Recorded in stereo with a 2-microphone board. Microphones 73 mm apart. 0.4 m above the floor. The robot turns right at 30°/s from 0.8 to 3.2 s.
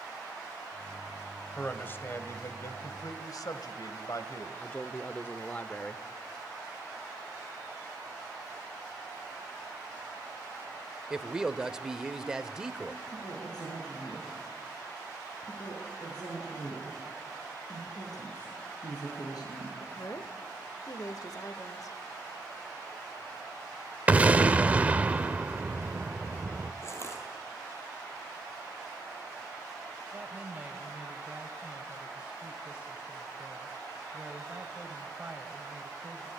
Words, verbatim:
Her understanding had been completely subjugated by his. There don't be others in the library. If real ducks be used as decoy. Huh? He raised his eyebrows. That midnight we made a dry camp out of the street distance from the trail. Where it was not building a fire, we made a prison.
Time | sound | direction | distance
1.6 | a man speaking | 25° left | 1.7 m
4.6 | a man speaking | 20° left (ahead or behind) | 0.8 m
11.1 | a man speaking | 10° right (ahead or behind) | 1.1 m
13.1 | a woman speaking | 65° left (ahead or behind) | 6.5 m
19.8 | a woman speaking | 50° left (ahead or behind) | 1.2 m
24.1 | an explosion | 20° right (ahead or behind) | 0.9 m
26.8 | crushing | 35° left (ahead or behind) | 3.5 m
30.1 | a woman speaking | 20° right (ahead or behind) | 2.5 m